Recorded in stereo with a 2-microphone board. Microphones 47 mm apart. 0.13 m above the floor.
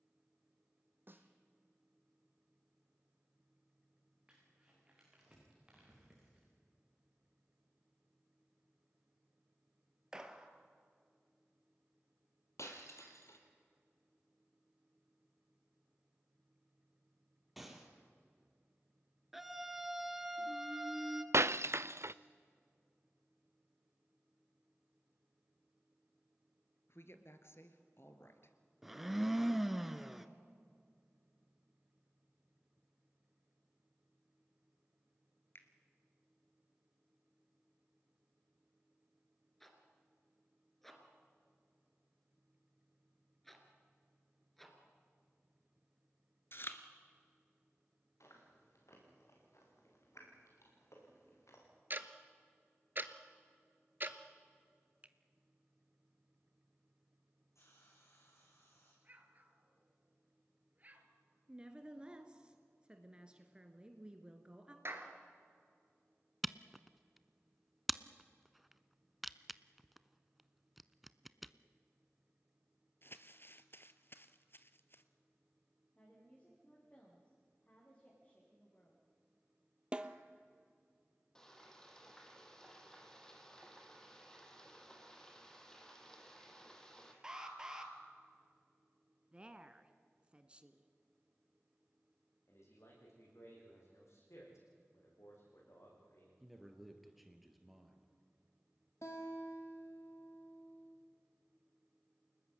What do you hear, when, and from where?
1.1 s a snare drum: 45° right (ahead or behind), 1.8 m
4.3 s crumpling: 20° right (ahead or behind), 7 m
10.1 s a gunshot: 15° right (ahead or behind), 1.6 m
12.6 s breaking glass: 70° left (ahead or behind), 2.5 m
17.6 s a gunshot: 5° right (ahead or behind), 2.5 m
19.3 s a scream: 5° right (ahead or behind), 1.7 m
21.3 s breaking glass: 60° right (ahead or behind), 0.5 m
26.9 s a woman speaking: 55° left (ahead or behind), 1.8 m
28.8 s a blender: 5° right (ahead or behind), 0.9 m
35.5 s a finger snap: 50° left (ahead or behind), 1.6 m
39.6 s a zipper: 5° left (ahead or behind), 2.5 m
46.5 s chewing: 50° left (ahead or behind), 1.4 m
48.2 s chewing: 75° left (ahead or behind), 7 m
51.9 s ticking: 40° right (ahead or behind), 0.9 m
55.0 s a finger snap: 25° right (ahead or behind), 0.9 m
57.5 s a hiss: 70° left (ahead or behind), 5.5 m
59.0 s an explosion: 35° right (ahead or behind), 1.8 m
61.5 s a woman speaking: 20° right (ahead or behind), 2 m
64.8 s a clap: 55° right (ahead or behind), 2 m
66.4 s a camera shutter: centre (ahead or behind), 0.5 m
73.0 s crumpling: 45° left (ahead or behind), 0.8 m
76.0 s a woman speaking: 30° left (ahead or behind), 6.5 m
79.9 s a snare drum: 20° right (ahead or behind), 0.9 m
81.3 s frying: 15° left (ahead or behind), 2.5 m
87.2 s an alarm: 15° right (ahead or behind), 2 m
89.3 s a woman speaking: 20° right (ahead or behind), 1.1 m
92.5 s a man speaking: 75° left (ahead or behind), 8.5 m
96.4 s a man speaking: centre (ahead or behind), 2.5 m
99.0 s a guitar: 70° left (ahead or behind), 3 m